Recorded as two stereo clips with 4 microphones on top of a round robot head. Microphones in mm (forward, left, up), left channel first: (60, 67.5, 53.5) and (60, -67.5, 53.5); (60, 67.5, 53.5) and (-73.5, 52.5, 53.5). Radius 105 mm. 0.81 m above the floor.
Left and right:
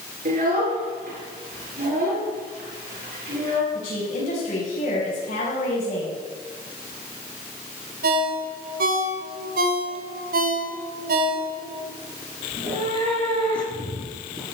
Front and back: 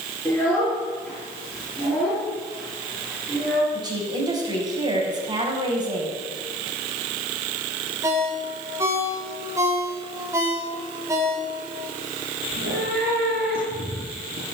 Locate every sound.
0.2 s a child speaking: 75° right, 8 m
3.7 s a woman speaking: 135° left, 5 m
8.0 s a ringtone: 100° right, 2.5 m
12.5 s a cat meowing: 150° right, 5 m